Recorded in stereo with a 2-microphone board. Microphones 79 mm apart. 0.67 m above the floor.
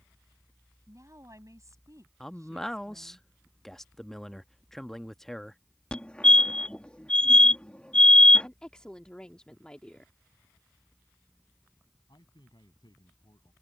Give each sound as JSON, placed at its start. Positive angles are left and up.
{"t": 0.9, "sound": "a woman speaking", "side_deg": -45}
{"t": 2.2, "sound": "a man speaking", "side_deg": 5}
{"t": 5.9, "sound": "a fire alarm", "side_deg": 15}
{"t": 8.4, "sound": "a woman speaking", "side_deg": 10}
{"t": 12.1, "sound": "a man speaking", "side_deg": 65}